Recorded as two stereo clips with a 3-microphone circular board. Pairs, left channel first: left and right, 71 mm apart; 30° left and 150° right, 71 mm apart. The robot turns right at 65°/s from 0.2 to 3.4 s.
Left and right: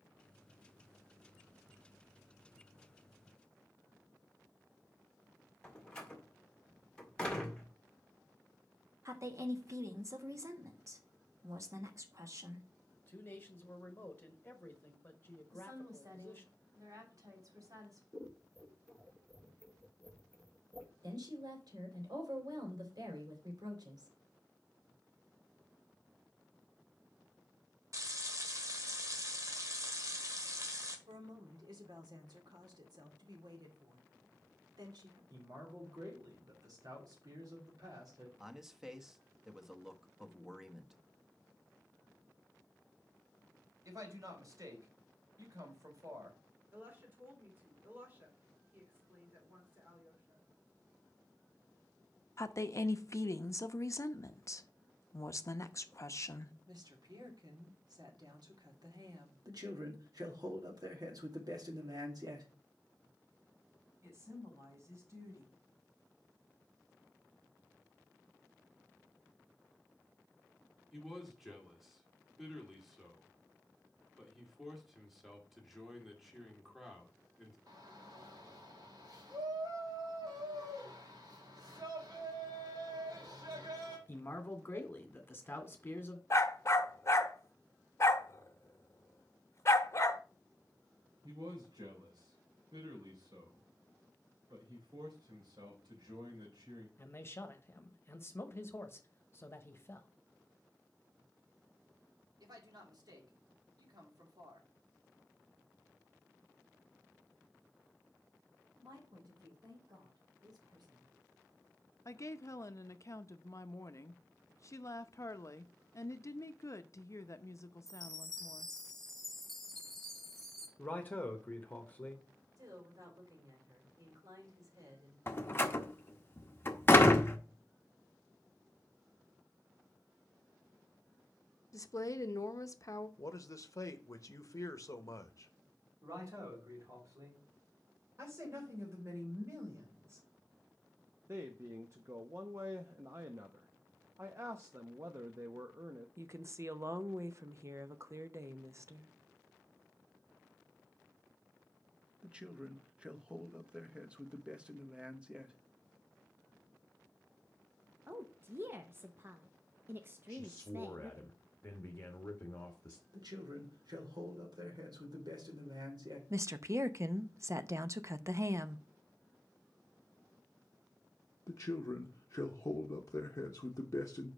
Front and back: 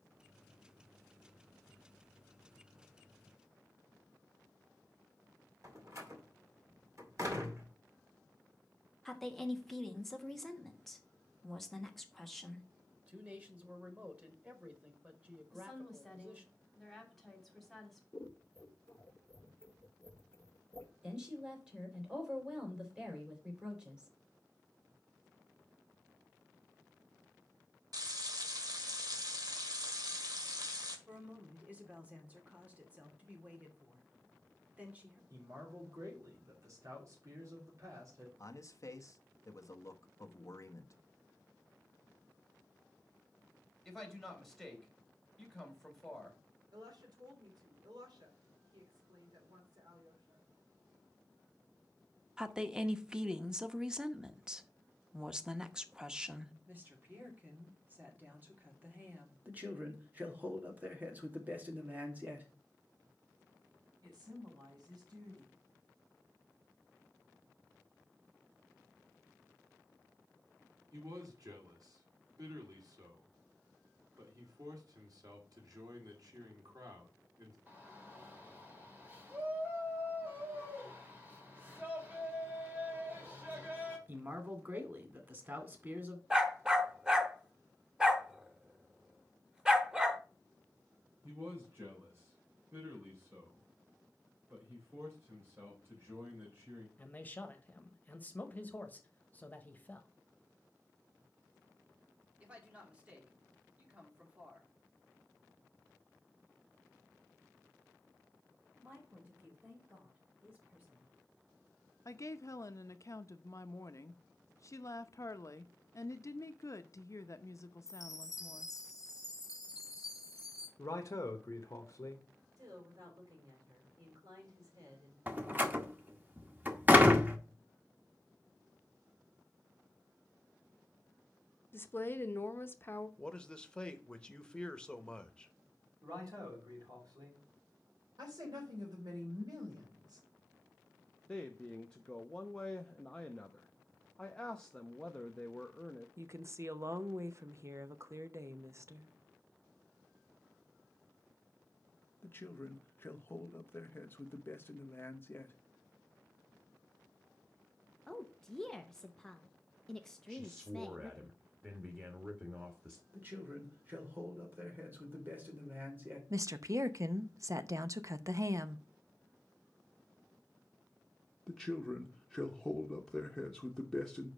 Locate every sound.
5.6 s a door slam: 170° left, 1.9 m
9.1 s a woman speaking: 55° right, 1.4 m
12.9 s a man speaking: 145° left, 1.4 m
15.5 s a woman speaking: 60° right, 3 m
18.1 s scissors: 25° right, 1.2 m
21.0 s a woman speaking: 75° right, 3.5 m
27.9 s frying: 130° right, 1.4 m
31.1 s a woman speaking: 80° right, 2 m
35.3 s a man speaking: 110° right, 3 m
38.4 s a man speaking: 5° right, 0.9 m
43.9 s a man speaking: 60° right, 2.5 m
46.7 s a woman speaking: 150° right, 3 m
52.4 s a woman speaking: 130° left, 0.7 m
56.7 s a woman speaking: 90° right, 2.5 m
59.5 s a man speaking: 85° right, 2 m
64.0 s a woman speaking: 135° right, 4.5 m
70.9 s a man speaking: 175° right, 2.5 m
77.7 s a shout: 90° right, 3 m
84.1 s a man speaking: 150° left, 1.9 m
86.3 s a dog barking: 135° left, 0.9 m
91.2 s a man speaking: 95° right, 3 m
97.0 s a man speaking: 75° left, 1.1 m
102.4 s a man speaking: 80° right, 2.5 m
108.8 s a woman speaking: 85° right, 2.5 m
112.0 s a woman speaking: 60° left, 0.6 m
117.9 s a chime: 5° left, 1.5 m
120.8 s a man speaking: 35° left, 1.1 m
122.6 s a woman speaking: 120° right, 4 m
125.3 s a door slam: 150° left, 0.9 m
131.7 s a woman speaking: 80° left, 0.7 m
133.2 s a man speaking: 105° left, 0.9 m
136.0 s a man speaking: 125° right, 4 m
138.2 s a woman speaking: 140° right, 3.5 m
141.3 s a man speaking: 45° right, 0.6 m
146.2 s a woman speaking: 120° right, 0.7 m
152.2 s a man speaking: 20° right, 0.8 m
158.1 s a woman speaking: 50° right, 0.7 m
160.3 s a man speaking: 150° left, 1.2 m
163.1 s a man speaking: 90° right, 2.5 m
166.3 s a woman speaking: 125° right, 0.6 m
171.5 s a man speaking: 120° left, 0.8 m